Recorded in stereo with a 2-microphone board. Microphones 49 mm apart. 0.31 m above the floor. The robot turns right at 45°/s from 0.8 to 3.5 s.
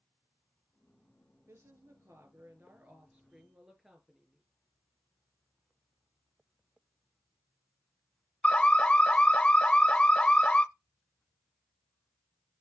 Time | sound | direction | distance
1.5 | a woman speaking | 105° right | 4 m
8.4 | an alarm | 25° left (ahead or behind) | 0.6 m